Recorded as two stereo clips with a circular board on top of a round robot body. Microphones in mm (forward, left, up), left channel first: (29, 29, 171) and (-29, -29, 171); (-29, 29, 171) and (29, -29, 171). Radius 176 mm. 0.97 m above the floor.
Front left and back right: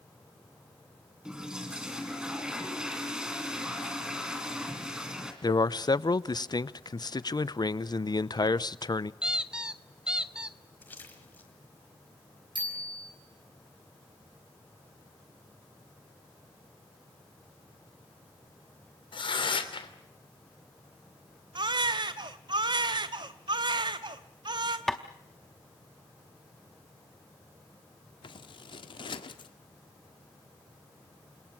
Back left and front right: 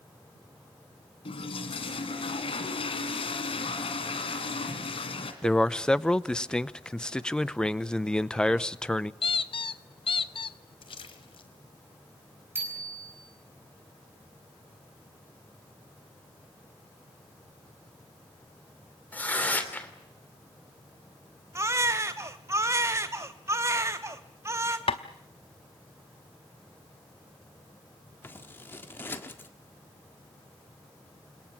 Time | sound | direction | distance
1.2 | a toilet flushing | 145° left | 2.5 m
5.4 | a man speaking | 55° left | 1.1 m
9.2 | a squeak | 145° left | 1.1 m
10.8 | a splash | 115° left | 1.4 m
12.6 | a bicycle bell | 110° right | 9.5 m
19.1 | tearing paper | 65° left | 3 m
21.6 | a baby crying | 105° right | 0.7 m
24.9 | tapping | 135° left | 0.6 m
28.2 | scissors | 65° left | 1.6 m